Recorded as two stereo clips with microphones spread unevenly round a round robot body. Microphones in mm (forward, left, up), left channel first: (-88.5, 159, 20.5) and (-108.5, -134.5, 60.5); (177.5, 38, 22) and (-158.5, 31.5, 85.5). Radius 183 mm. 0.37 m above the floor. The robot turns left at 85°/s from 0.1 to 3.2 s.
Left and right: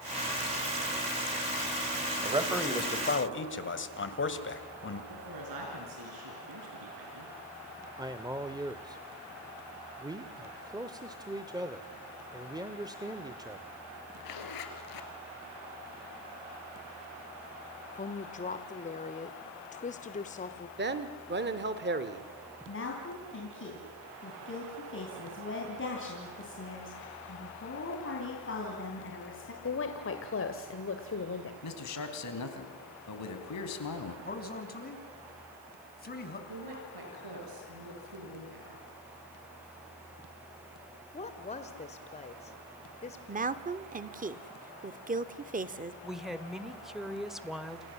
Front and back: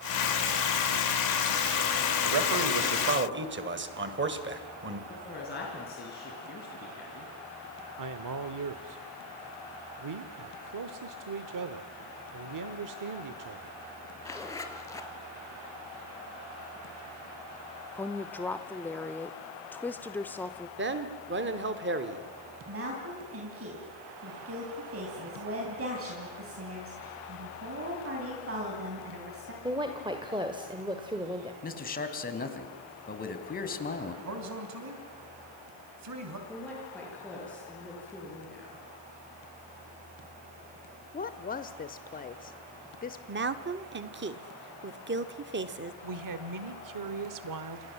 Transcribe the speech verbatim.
The referee was to follow each of us on horseback. When... As far as I can see, she appears to be happy. I am all yours. We are closest to each other, and we understand each other. Onya dropped the lariat, twisted herself, and then run and help Harry. Malcolm and Kate, with guilty faces, went dashing up the stairs, and the whole party followed them at a respectful... They went quite close and looked through the window. Mister Sharp said nothing, but with a queer smile. Horizontally? Three hundred... They went quite close and looked through the window. What was this place? This... Malcolm and Keith, with guilty faces. We had many curious, wild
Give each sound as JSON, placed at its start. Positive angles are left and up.
{"t": 2.2, "sound": "a man speaking", "azimuth_deg": -155, "distance_m": 2.5}
{"t": 5.1, "sound": "a woman speaking", "azimuth_deg": -60, "distance_m": 4.5}
{"t": 8.0, "sound": "a man speaking", "azimuth_deg": -175, "distance_m": 1.3}
{"t": 14.2, "sound": "a zipper", "azimuth_deg": 80, "distance_m": 2.5}
{"t": 17.9, "sound": "a woman speaking", "azimuth_deg": 65, "distance_m": 0.9}
{"t": 20.8, "sound": "a man speaking", "azimuth_deg": -130, "distance_m": 1.7}
{"t": 22.7, "sound": "a woman speaking", "azimuth_deg": 130, "distance_m": 4.0}
{"t": 29.6, "sound": "a woman speaking", "azimuth_deg": 100, "distance_m": 1.7}
{"t": 31.6, "sound": "a man speaking", "azimuth_deg": 60, "distance_m": 3.0}
{"t": 34.2, "sound": "a man speaking", "azimuth_deg": 140, "distance_m": 4.0}
{"t": 36.5, "sound": "a woman speaking", "azimuth_deg": -85, "distance_m": 8.0}
{"t": 41.1, "sound": "a woman speaking", "azimuth_deg": 40, "distance_m": 1.1}
{"t": 43.3, "sound": "a woman speaking", "azimuth_deg": -140, "distance_m": 1.1}
{"t": 46.0, "sound": "a woman speaking", "azimuth_deg": 170, "distance_m": 1.6}